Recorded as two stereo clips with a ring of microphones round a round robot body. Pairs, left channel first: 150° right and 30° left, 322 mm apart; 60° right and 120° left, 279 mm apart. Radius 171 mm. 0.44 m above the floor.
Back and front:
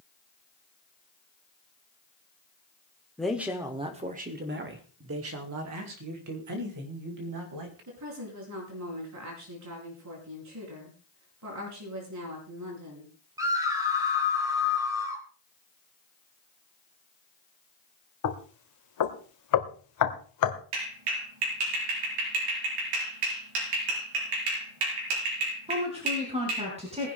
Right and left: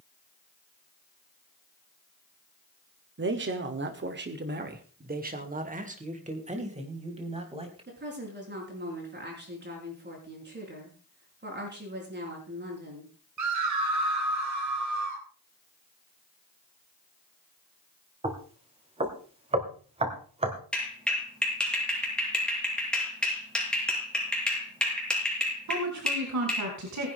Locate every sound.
3.2 s a man speaking: 125° left, 1.5 m; by 7.9 s 50° left, 4 m
7.9 s a woman speaking: 70° left, 6.5 m
13.4 s a scream: 110° left, 3.5 m
18.2 s knocking: 170° right, 1.6 m
20.7 s a clap: 25° left, 6.5 m
25.7 s a woman speaking: 100° left, 4 m